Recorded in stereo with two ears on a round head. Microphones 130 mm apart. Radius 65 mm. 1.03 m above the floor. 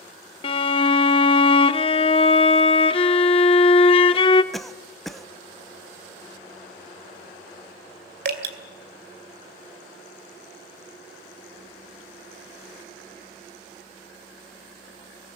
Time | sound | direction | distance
0.4 | a violin | 40° left (ahead or behind) | 0.7 m
4.5 | a cough | centre (ahead or behind) | 0.7 m
8.2 | dripping | 75° right (ahead or behind) | 2.5 m